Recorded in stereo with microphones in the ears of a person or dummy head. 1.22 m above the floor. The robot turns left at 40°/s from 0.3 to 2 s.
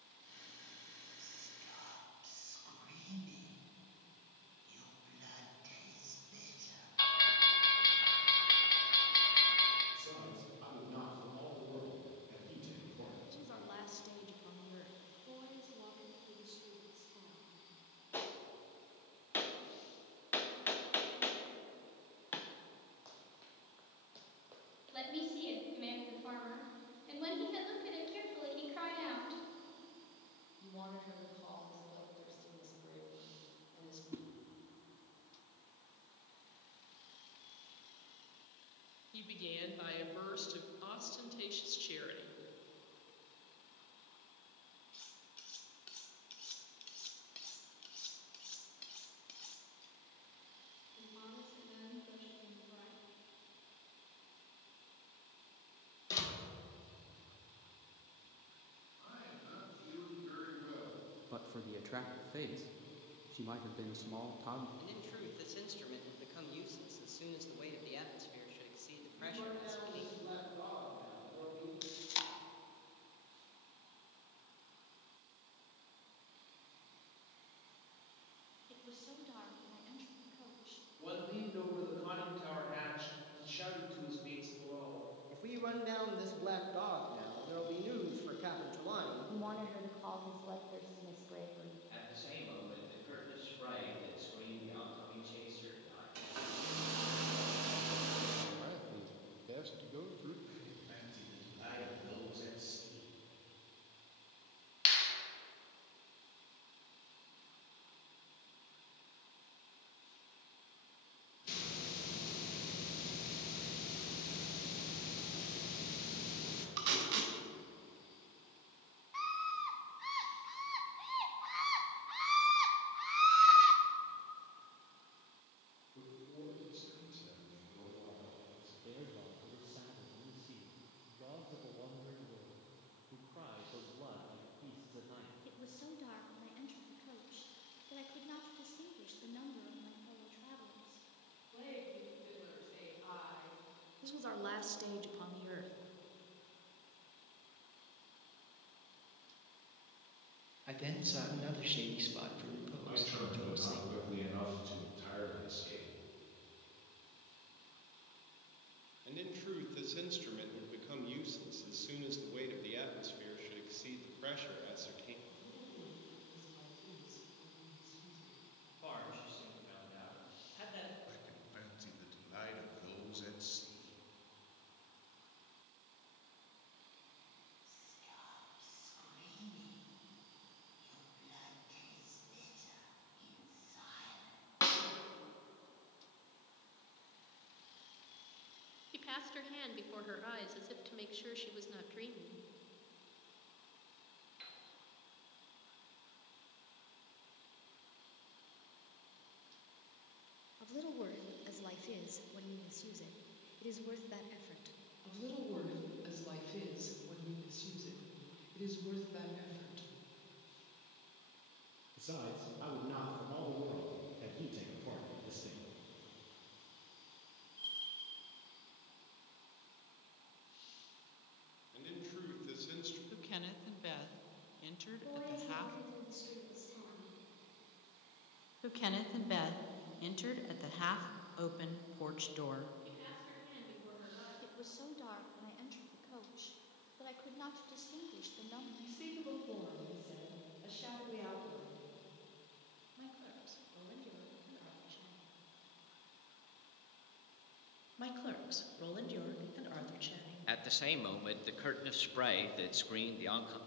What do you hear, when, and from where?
1.2 s whispering: 90° right, 1.1 m; by 6.9 s 125° right, 1.1 m
7.0 s a bell: 25° left (ahead or behind), 0.7 m
9.9 s a man speaking: 65° right (ahead or behind), 2.5 m
13.3 s a woman speaking: 60° left (ahead or behind), 0.7 m
15.2 s a woman speaking: 25° right (ahead or behind), 1.3 m
18.1 s a gunshot: 15° left (ahead or behind), 0.6 m
23.1 s running footsteps: 10° left (ahead or behind), 3 m; by 25.0 s 30° right (ahead or behind), 1.7 m
24.9 s a woman speaking: 5° right (ahead or behind), 2.5 m
30.6 s a woman speaking: 30° left (ahead or behind), 2.5 m
34.1 s a whoosh: 10° right (ahead or behind), 0.5 m
39.1 s a woman speaking: 75° left (ahead or behind), 1.1 m
44.9 s cutlery clinking: 5° left (ahead or behind), 0.7 m
51.0 s a woman speaking: 10° left (ahead or behind), 3.5 m
56.1 s a door slam: 20° left (ahead or behind), 0.9 m
59.0 s a man speaking: 75° right (ahead or behind), 3 m
61.3 s a man speaking: 15° right (ahead or behind), 0.5 m
64.8 s a man speaking: 80° left, 1.0 m
69.0 s a man speaking: 50° right (ahead or behind), 3 m
71.8 s chewing: 60° left (ahead or behind), 0.7 m
78.7 s a woman speaking: 5° left (ahead or behind), 1.5 m
81.0 s a woman speaking: 10° left (ahead or behind), 3 m
85.3 s a man speaking: 45° right (ahead or behind), 0.8 m
89.3 s a woman speaking: centre (ahead or behind), 0.6 m
91.9 s a man speaking: 35° left (ahead or behind), 2.0 m
96.2 s a hair dryer: 85° right, 1.2 m
98.5 s a man speaking: 25° right (ahead or behind), 0.6 m
100.5 s a man speaking: 35° right (ahead or behind), 2 m
104.8 s a clap: 30° left (ahead or behind), 1.9 m
111.4 s a hiss: 45° left (ahead or behind), 1.2 m
116.8 s tape being pulled: 55° right (ahead or behind), 0.9 m
119.1 s a scream: centre (ahead or behind), 1.2 m
125.9 s a man speaking: 45° left (ahead or behind), 3 m
128.8 s a man speaking: 30° right (ahead or behind), 0.7 m
135.4 s a woman speaking: 40° left (ahead or behind), 0.6 m
141.5 s a woman speaking: 40° left (ahead or behind), 3 m
144.0 s a woman speaking: 60° right (ahead or behind), 0.7 m
150.7 s a man speaking: 10° right (ahead or behind), 1.0 m
152.8 s a man speaking: 70° right (ahead or behind), 1.6 m
159.1 s a man speaking: 40° right (ahead or behind), 0.9 m
165.2 s a woman speaking: 75° left (ahead or behind), 3.5 m
168.8 s a man speaking: 45° left (ahead or behind), 1.9 m
171.1 s a man speaking: 65° left (ahead or behind), 1.1 m
177.6 s whispering: 10° left (ahead or behind), 3 m
184.6 s a snare drum: 15° left (ahead or behind), 0.9 m
188.9 s a woman speaking: 5° left (ahead or behind), 0.7 m
194.4 s a piano: 5° right (ahead or behind), 2 m
200.6 s a woman speaking: 60° left (ahead or behind), 0.6 m
205.0 s a woman speaking: 10° left (ahead or behind), 1.9 m
212.0 s a man speaking: 45° right (ahead or behind), 1.0 m
217.6 s a bell: 15° left (ahead or behind), 1.8 m
221.7 s a man speaking: 50° left (ahead or behind), 1.5 m
223.1 s a woman speaking: 70° left (ahead or behind), 0.5 m
225.0 s a woman speaking: 55° left (ahead or behind), 2 m
228.6 s a woman speaking: 65° left (ahead or behind), 0.5 m
232.8 s a woman speaking: 80° right, 1.4 m
234.4 s a woman speaking: 20° left (ahead or behind), 0.7 m
238.8 s a woman speaking: 5° left (ahead or behind), 1.4 m
243.0 s a woman speaking: 50° right (ahead or behind), 1.3 m
248.0 s a woman speaking: 45° left (ahead or behind), 0.9 m
250.5 s a man speaking: 65° left (ahead or behind), 0.5 m